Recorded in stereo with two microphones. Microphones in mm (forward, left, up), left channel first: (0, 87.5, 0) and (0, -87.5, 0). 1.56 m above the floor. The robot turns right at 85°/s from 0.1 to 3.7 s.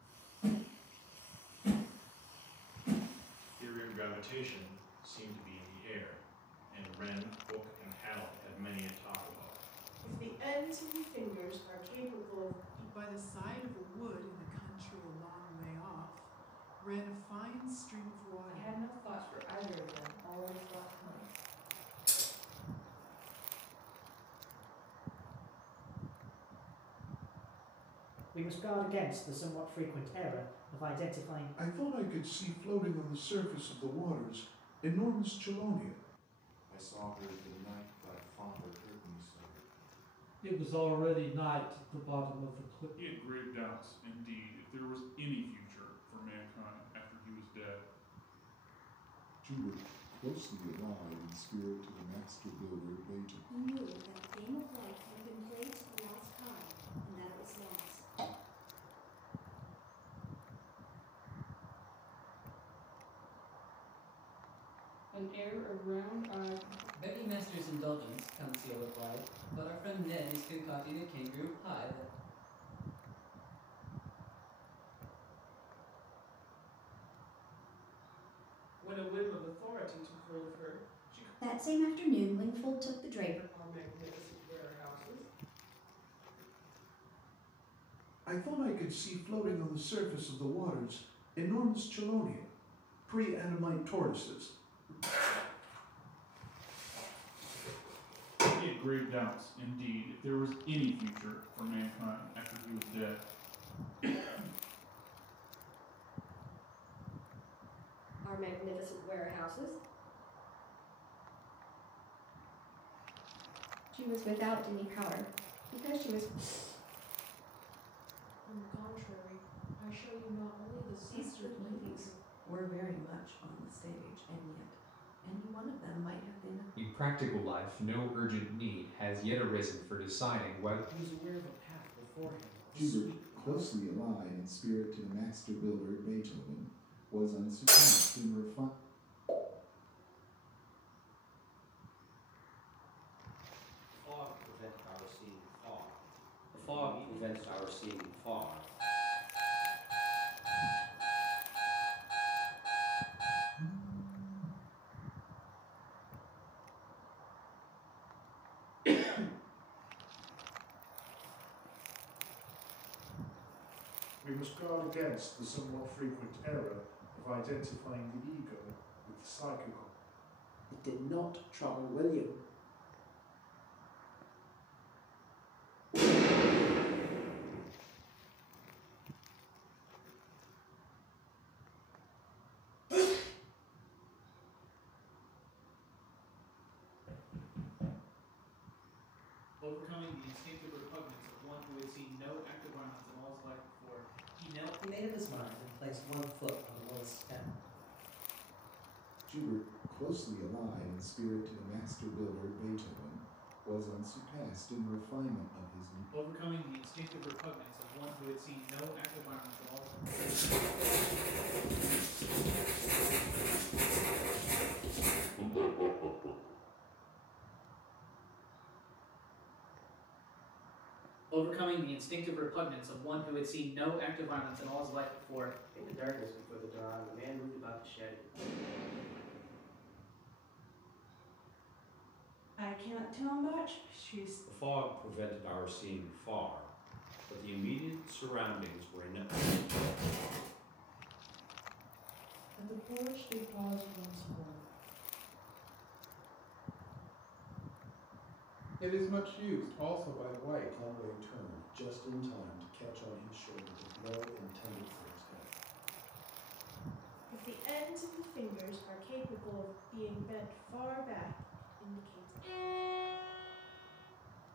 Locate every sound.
0.4 s a whoosh: 20° left (ahead or behind), 1.2 m; by 3.0 s 50° right (ahead or behind), 1.2 m
3.6 s a man speaking: 70° right (ahead or behind), 1.0 m; by 9.6 s 65° right (ahead or behind), 1.0 m
10.0 s a woman speaking: 75° right (ahead or behind), 1.2 m
12.9 s a woman speaking: centre (ahead or behind), 0.5 m
18.5 s a woman speaking: 75° right (ahead or behind), 1.1 m
22.1 s scissors: 60° left (ahead or behind), 0.8 m
28.3 s a man speaking: 30° left (ahead or behind), 0.5 m
31.6 s a man speaking: 25° left (ahead or behind), 0.8 m
36.7 s a man speaking: 30° left (ahead or behind), 0.7 m
40.4 s a man speaking: 80° right, 1.5 m
43.0 s a man speaking: 65° left (ahead or behind), 0.6 m
49.4 s a man speaking: 45° right (ahead or behind), 0.5 m
53.5 s a woman speaking: 75° right (ahead or behind), 1.2 m
58.2 s tapping: 25° left (ahead or behind), 0.9 m
65.1 s a woman speaking: 35° left (ahead or behind), 0.7 m
67.0 s a man speaking: 55° right (ahead or behind), 1.2 m
78.8 s a woman speaking: 65° right (ahead or behind), 1.0 m
81.4 s a woman speaking: 20° left (ahead or behind), 0.7 m
83.5 s a woman speaking: 70° right (ahead or behind), 1.4 m
88.3 s a man speaking: 15° right (ahead or behind), 0.9 m
95.0 s a zipper: 70° right (ahead or behind), 1.4 m
98.6 s a man speaking: 40° right (ahead or behind), 0.6 m
104.0 s a cough: 55° right (ahead or behind), 0.8 m
108.2 s a woman speaking: 45° left (ahead or behind), 0.6 m
113.9 s a woman speaking: 85° right, 0.6 m
116.4 s breathing: 5° right (ahead or behind), 0.6 m
118.5 s a woman speaking: 45° left (ahead or behind), 0.9 m
121.1 s a woman speaking: 15° left (ahead or behind), 0.7 m
126.8 s a man speaking: 30° right (ahead or behind), 0.5 m
130.9 s a man speaking: 65° right (ahead or behind), 0.6 m
132.7 s a man speaking: 15° right (ahead or behind), 0.5 m
137.7 s breaking glass: 30° left (ahead or behind), 1.5 m
139.3 s a pop: 10° left (ahead or behind), 1.1 m
143.9 s a man speaking: 60° right (ahead or behind), 1.1 m
146.5 s a man speaking: 35° left (ahead or behind), 0.6 m
148.8 s an alarm clock: 25° left (ahead or behind), 0.7 m
153.6 s a phone buzzing: 10° left (ahead or behind), 1.0 m
158.8 s a cough: 75° right (ahead or behind), 0.7 m
164.2 s a man speaking: 75° right (ahead or behind), 1.4 m
170.7 s a woman speaking: 70° left (ahead or behind), 0.5 m
175.9 s an explosion: 85° right, 1.0 m
182.9 s a sneeze: 70° left (ahead or behind), 0.7 m
187.1 s knocking: 45° right (ahead or behind), 1.1 m
189.6 s a man speaking: 75° right (ahead or behind), 1.4 m
194.8 s a man speaking: 50° left (ahead or behind), 0.7 m
199.3 s a man speaking: 40° right (ahead or behind), 0.9 m
206.1 s a man speaking: 85° right, 1.4 m
210.1 s writing: 55° right (ahead or behind), 0.7 m
215.4 s laughter: 30° left (ahead or behind), 0.5 m
221.3 s a man speaking: 85° right, 1.2 m
225.8 s a man speaking: 5° left (ahead or behind), 1.0 m
228.3 s an explosion: 5° left (ahead or behind), 1.4 m
232.6 s a woman speaking: 80° right, 1.4 m
234.5 s a man speaking: 45° left (ahead or behind), 0.6 m
239.3 s tearing paper: 50° right (ahead or behind), 1.7 m
242.6 s a woman speaking: 65° right (ahead or behind), 1.0 m
248.8 s a woman speaking: 30° left (ahead or behind), 0.6 m
250.7 s a man speaking: 35° left (ahead or behind), 0.8 m
257.3 s a woman speaking: 50° left (ahead or behind), 0.7 m
262.4 s a violin: 25° right (ahead or behind), 1.0 m